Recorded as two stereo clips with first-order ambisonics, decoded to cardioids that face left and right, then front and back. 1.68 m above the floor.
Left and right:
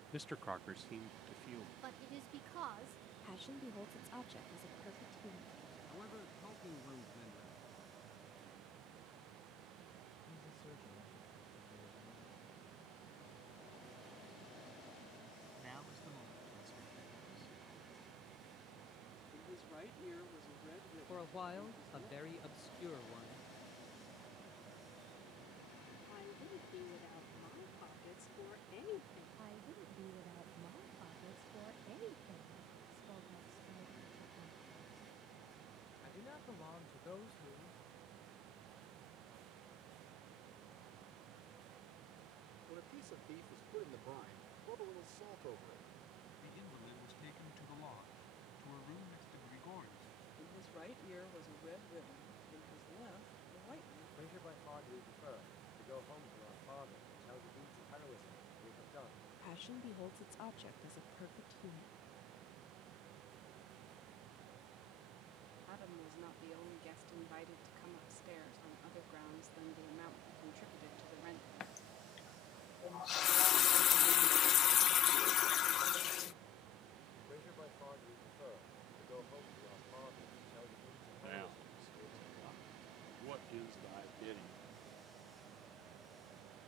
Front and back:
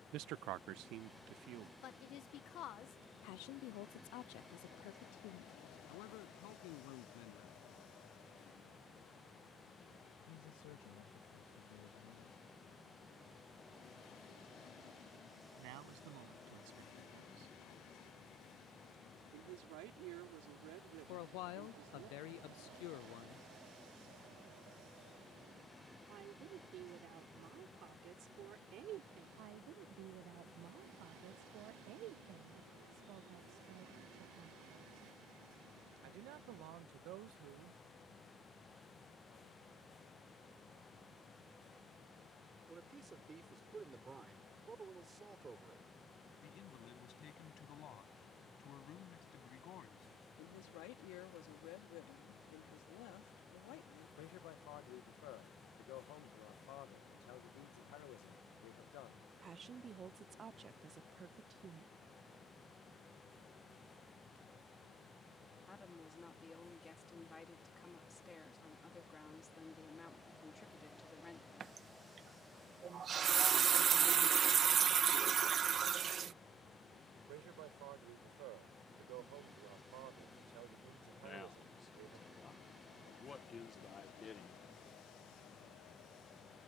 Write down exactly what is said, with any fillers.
Mister Crocker seemed to feel. But it is because passion beholds its object as a perfect human. However, talking room's been there. He's a surgeon. Now is the moment to answer questions. In his right ear was a red ribbon. For a while, a very obscure one. I wouldn't be without my pockets for anything. I wouldn't be without my pockets for anything, spoke up Spider. I do not belong to those who... When a piece of beef is put in the brine, pour a little salt over it. The invalid was taken to the lodge, to a room next to Grigorius. In his right ear was a red ribbon, in his left a white one. I hereby far do we prefer to go home to our father and tell the deeds of heroism we have done. Passion beholds its object as a perfect human. Adam was not the only guest invited to come upstairs on other grounds than the amount he contributed to the rent. By far do we prefer to go home to our father and tell the deeds of heroism. Now, what is thy bidding?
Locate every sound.
0.1 s a man speaking: 165° left; by 1.7 s 135° right
1.8 s a woman speaking: 45° right
3.2 s a woman speaking: 5° left
5.9 s a man speaking: 15° left
10.3 s a man speaking: 15° left
15.6 s a man speaking: 175° right
19.3 s a woman speaking: 170° left
21.1 s a man speaking: 20° left
26.1 s a woman speaking: 130° left
29.4 s a woman speaking: 140° right
36.0 s a man speaking: 155° left
42.7 s a man speaking: 105° right
46.4 s a man speaking: 50° left
50.4 s a woman speaking: 15° left
54.2 s a man speaking: 25° left
59.3 s a woman speaking: 110° left
65.7 s a woman speaking: 75° right
71.6 s a running tap: 125° left
77.3 s a man speaking: 165° left
81.2 s a man speaking: 70° right